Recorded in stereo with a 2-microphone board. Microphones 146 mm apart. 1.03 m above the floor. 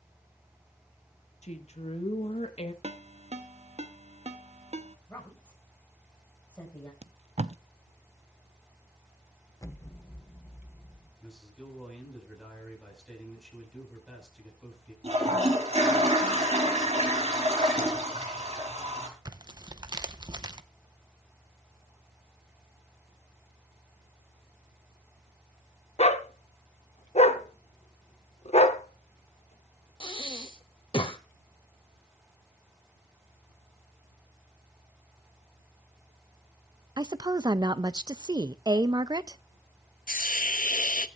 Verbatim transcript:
She drew her air. Wrong. Cynthia. Missus Gilroy ended her diary by stating that she would do her best to get both people. I suppose I'm not much to see, eh, Margaret?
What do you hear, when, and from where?
1.4 s a woman speaking: 50° left (ahead or behind), 1.7 m; by 2.7 s 45° left (ahead or behind), 1.0 m
2.8 s a ringtone: 50° right (ahead or behind), 1.1 m
5.1 s a woman speaking: 15° left (ahead or behind), 6 m
7.0 s tape being pulled: 45° right (ahead or behind), 0.6 m
9.6 s an explosion: 20° left (ahead or behind), 0.7 m
11.2 s a man speaking: centre (ahead or behind), 6 m
15.0 s a toilet flushing: 50° right (ahead or behind), 3.5 m
19.2 s tearing paper: 30° right (ahead or behind), 0.7 m
26.0 s a dog barking: 50° left (ahead or behind), 0.9 m
30.0 s breathing: 35° left (ahead or behind), 1.2 m
37.0 s a woman speaking: 30° right (ahead or behind), 0.5 m
40.1 s a hiss: 70° left (ahead or behind), 0.6 m